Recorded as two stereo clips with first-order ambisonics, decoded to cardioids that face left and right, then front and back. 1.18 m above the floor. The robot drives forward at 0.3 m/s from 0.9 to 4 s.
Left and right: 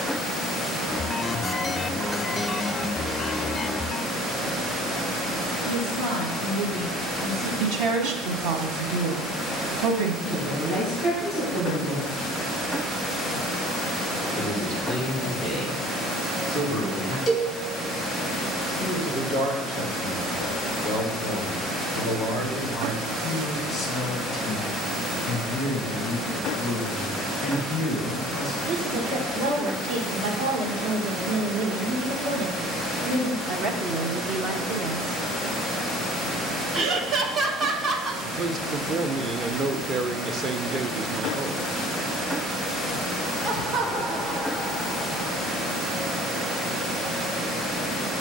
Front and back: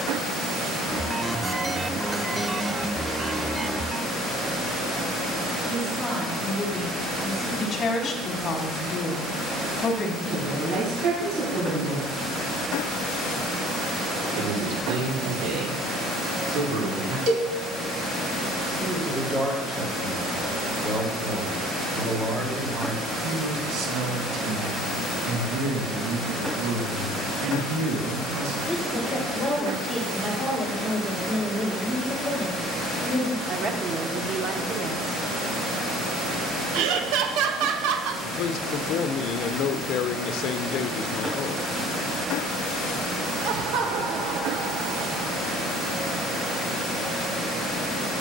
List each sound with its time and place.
5.7 s a woman speaking: 85° right, 1.6 m
7.6 s a woman speaking: 65° right, 1.1 m
10.2 s a woman speaking: 175° left, 3 m
14.3 s a man speaking: 150° right, 3 m
17.3 s a cowbell: 165° left, 1.8 m
18.8 s a man speaking: 120° right, 2.5 m
23.2 s a man speaking: 170° left, 1.9 m
28.7 s a woman speaking: 95° right, 1.2 m
33.5 s a woman speaking: 135° right, 0.9 m
36.7 s laughter: 155° right, 0.8 m
38.2 s a man speaking: 30° right, 0.5 m
43.4 s laughter: 160° right, 0.7 m